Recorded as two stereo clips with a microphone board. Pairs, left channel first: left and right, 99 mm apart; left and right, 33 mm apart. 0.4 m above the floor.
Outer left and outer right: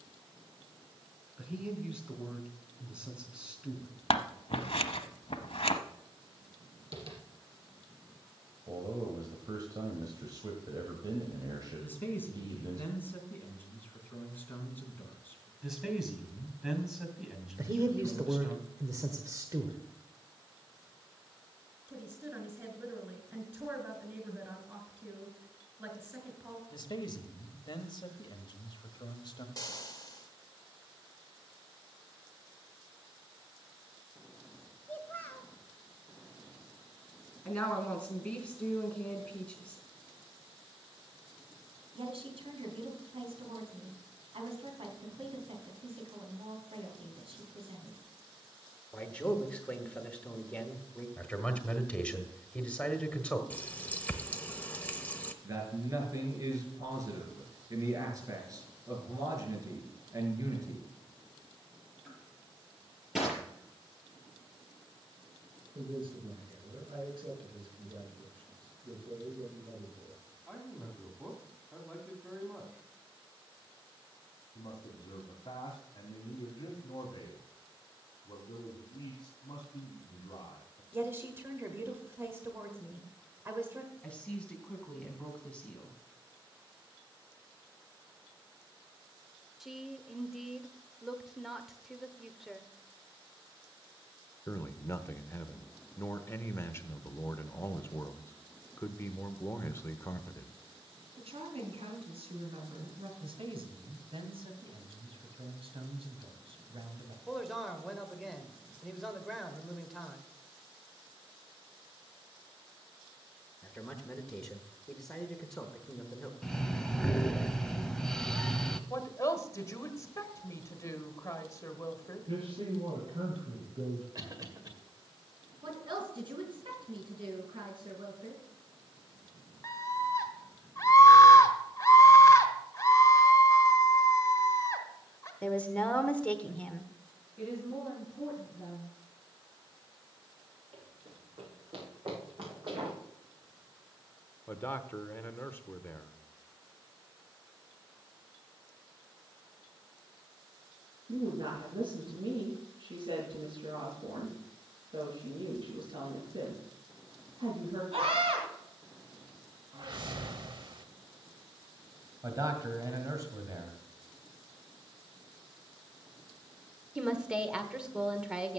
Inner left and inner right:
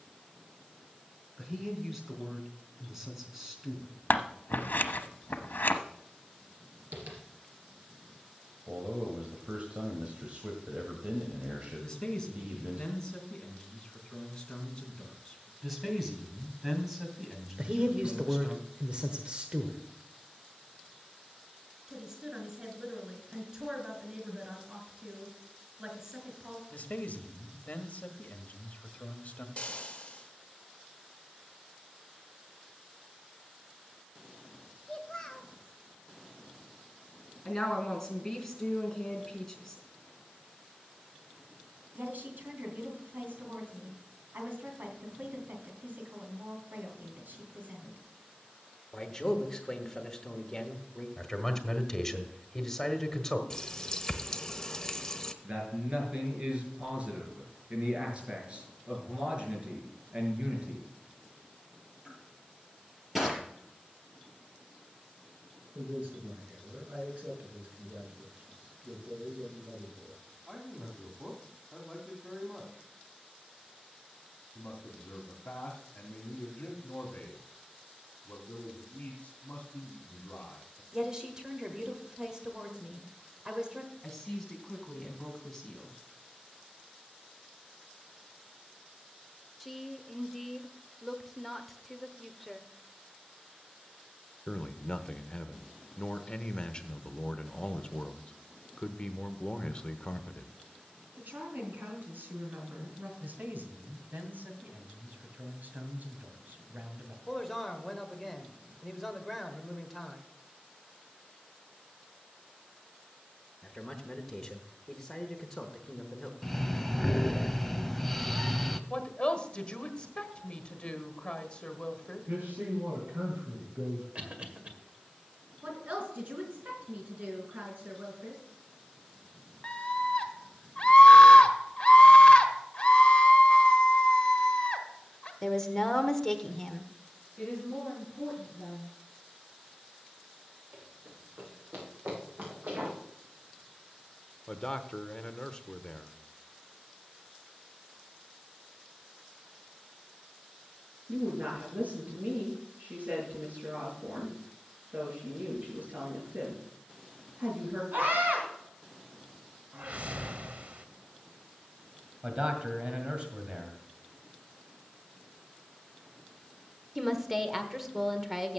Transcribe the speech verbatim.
But he had used the word in the sense of steward. Although it was the first time Mister Swift had ever been in an airship, Vespasian then set the engines for throwing stones and darts. Vespasian then set the engines but he had used the word in the sense of steward. Teddy stood on his head literally and tore about the neighborhood on off to like a second Paul. Vespasian then set the engines for throwing stones. And now I want some beef stew and canned peaches. Then she turned her beautiful face toward me. I was struck by the complete effect of physical and moral frailty that she presented. By Jove, exclaimed Featherstone again. After much meditation, he decided to consult. That nothing is positive in the aspects of homogeneity and unity. The wisdom I gather, I accepted his congratulations. Your praise everybody for. I remember the book. I liked it very much. You must observe the fast and may neither drink nor bathe. What goes eat must be eaten dry. Yet as she turned her beautiful face towards me, I was struck. I seized it quickly and broke the seal. She, indeed, looked not to the future. Surely nothing in heaven, nor any mansion of the Lord in all his worlds, could be more gloriously carpeted. The charming Countess, you remember, left Vespasian, then set the engines for throwing stones and darts round about. Fuller's arm went up again, and he was on the ground removing time. After much meditation, he decided to consult the King of the Hill. What else did you expect me to do? Cried Sir Wilfrid. To see what a country goes. What else did you expect me to do? Cried Sir Wilfrid. There was no mistaking him. It is more important than. A doctor and a nurse were there. You would not have listened to me, she said to Mister Osborne, though she knew she was telling a fib. Had you heard that? A doctor and a nurse were there. You must stay after school and try again.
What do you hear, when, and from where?
1.4 s a man speaking: 10° right (ahead or behind), 3.5 m
4.1 s scissors: 85° left, 0.9 m
6.9 s tapping: 70° right (ahead or behind), 3 m
8.7 s a man speaking: 40° right (ahead or behind), 1.6 m
11.8 s a man speaking: 20° left (ahead or behind), 3 m
15.6 s a man speaking: 5° right (ahead or behind), 3 m
17.6 s a man speaking: 35° right (ahead or behind), 1.1 m
21.9 s a woman speaking: 25° right (ahead or behind), 4.5 m
26.7 s a man speaking: 50° left (ahead or behind), 1.5 m
29.6 s frying: 40° left (ahead or behind), 1.2 m
34.9 s a child speaking: 20° left (ahead or behind), 1.9 m
37.5 s a woman speaking: 10° left (ahead or behind), 4 m
42.0 s a woman speaking: 70° right (ahead or behind), 3.5 m
48.9 s a man speaking: 15° left (ahead or behind), 1.4 m
51.2 s a man speaking: 10° left (ahead or behind), 1.6 m
53.5 s a running tap: 20° left (ahead or behind), 0.8 m
55.4 s a man speaking: 35° right (ahead or behind), 5 m
62.0 s crushing: 5° right (ahead or behind), 5 m
65.8 s a man speaking: 60° right (ahead or behind), 5 m
70.5 s a man speaking: 15° right (ahead or behind), 2 m
74.5 s a man speaking: 45° left (ahead or behind), 2.5 m
80.9 s a woman speaking: 25° right (ahead or behind), 1.6 m
84.0 s a woman speaking: 10° left (ahead or behind), 3.5 m
89.6 s a woman speaking: centre (ahead or behind), 1.0 m
94.5 s a man speaking: 25° left (ahead or behind), 0.9 m
101.2 s a woman speaking: 75° right (ahead or behind), 4 m
103.2 s a man speaking: 70° right (ahead or behind), 2.5 m
107.3 s a man speaking: centre (ahead or behind), 1.4 m
113.6 s a man speaking: 5° left (ahead or behind), 1.1 m
116.4 s breathing: 5° left (ahead or behind), 0.7 m
118.9 s a woman speaking: 35° left (ahead or behind), 1.5 m
122.3 s a man speaking: 70° right (ahead or behind), 3.5 m
124.2 s a cough: 40° right (ahead or behind), 1.9 m
125.6 s a woman speaking: 55° right (ahead or behind), 4.5 m
129.6 s a scream: 35° left (ahead or behind), 1.3 m
135.4 s a woman speaking: 15° left (ahead or behind), 1.1 m
137.4 s a woman speaking: 10° left (ahead or behind), 3.5 m
140.7 s running footsteps: 80° right, 5.5 m; by 143.0 s 55° right (ahead or behind), 7 m
144.5 s a man speaking: 20° left (ahead or behind), 0.8 m
151.1 s a woman speaking: 55° right (ahead or behind), 5 m
157.9 s a scream: 75° right (ahead or behind), 4 m
159.7 s a whoosh: 50° right (ahead or behind), 0.7 m
162.2 s a man speaking: 35° right (ahead or behind), 2 m
166.9 s a woman speaking: 10° right (ahead or behind), 1.3 m